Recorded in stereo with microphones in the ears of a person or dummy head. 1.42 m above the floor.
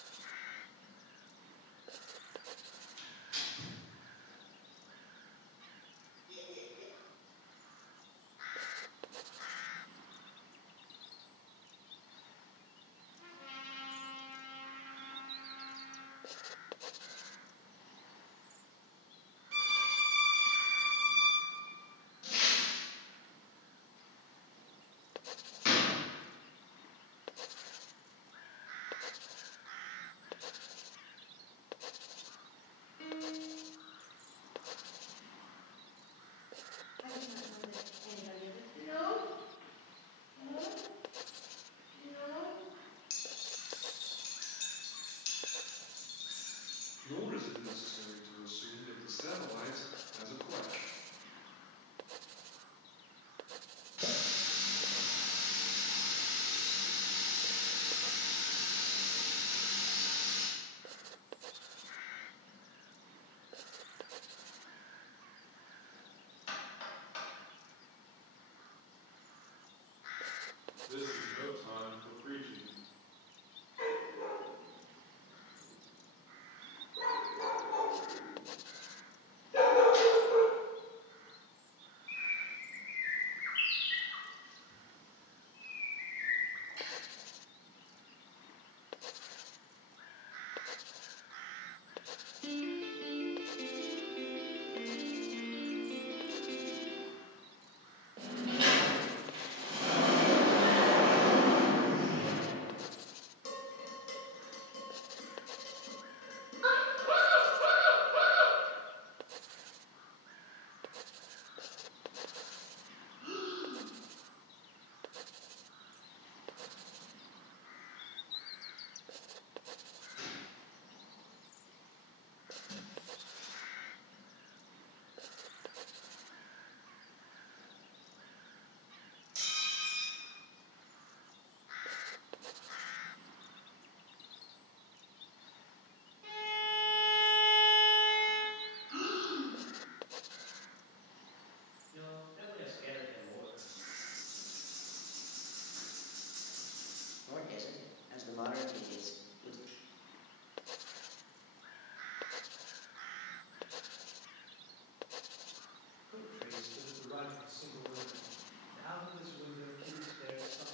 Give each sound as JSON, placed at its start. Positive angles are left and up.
{"t": 3.0, "sound": "tearing paper", "side_deg": -75, "distance_m": 1.2}
{"t": 6.3, "sound": "laughter", "side_deg": -60, "distance_m": 1.2}
{"t": 13.2, "sound": "a trumpet", "side_deg": 55, "distance_m": 1.2}
{"t": 19.5, "sound": "a violin", "side_deg": -70, "distance_m": 0.8}
{"t": 22.2, "sound": "a whoosh", "side_deg": 55, "distance_m": 0.8}
{"t": 25.6, "sound": "a gunshot", "side_deg": 55, "distance_m": 0.7}
{"t": 33.0, "sound": "a piano", "side_deg": 45, "distance_m": 0.6}
{"t": 37.0, "sound": "a woman speaking", "side_deg": 45, "distance_m": 0.5}
{"t": 38.8, "sound": "a child speaking", "side_deg": 45, "distance_m": 0.6}
{"t": 43.1, "sound": "keys jangling", "side_deg": 60, "distance_m": 0.9}
{"t": 47.0, "sound": "a man speaking", "side_deg": 50, "distance_m": 1.4}
{"t": 50.7, "sound": "a finger snap", "side_deg": 30, "distance_m": 1.1}
{"t": 54.0, "sound": "a running tap", "side_deg": -10, "distance_m": 0.7}
{"t": 66.5, "sound": "knocking", "side_deg": 40, "distance_m": 1.4}
{"t": 70.9, "sound": "a man speaking", "side_deg": -50, "distance_m": 0.8}
{"t": 73.8, "sound": "a dog barking", "side_deg": 45, "distance_m": 1.8}
{"t": 82.1, "sound": "a bird", "side_deg": 10, "distance_m": 0.6}
{"t": 86.7, "sound": "cutlery clinking", "side_deg": -60, "distance_m": 1.8}
{"t": 92.4, "sound": "a piano", "side_deg": -5, "distance_m": 0.5}
{"t": 98.2, "sound": "a sliding door", "side_deg": -30, "distance_m": 0.9}
{"t": 103.5, "sound": "dishes clattering", "side_deg": 70, "distance_m": 1.5}
{"t": 106.6, "sound": "a scream", "side_deg": -80, "distance_m": 1.1}
{"t": 113.2, "sound": "breathing", "side_deg": -45, "distance_m": 1.0}
{"t": 120.2, "sound": "a gunshot", "side_deg": 85, "distance_m": 1.2}
{"t": 122.5, "sound": "a splash", "side_deg": 65, "distance_m": 1.5}
{"t": 129.3, "sound": "dishes clattering", "side_deg": -70, "distance_m": 1.8}
{"t": 136.2, "sound": "a violin", "side_deg": -40, "distance_m": 1.4}
{"t": 138.9, "sound": "breathing", "side_deg": -80, "distance_m": 2.0}
{"t": 141.9, "sound": "a man speaking", "side_deg": -80, "distance_m": 1.4}
{"t": 143.6, "sound": "writing", "side_deg": -65, "distance_m": 1.0}
{"t": 147.3, "sound": "a man speaking", "side_deg": 70, "distance_m": 0.7}
{"t": 149.7, "sound": "a finger snap", "side_deg": -60, "distance_m": 1.6}
{"t": 156.1, "sound": "a man speaking", "side_deg": -50, "distance_m": 1.3}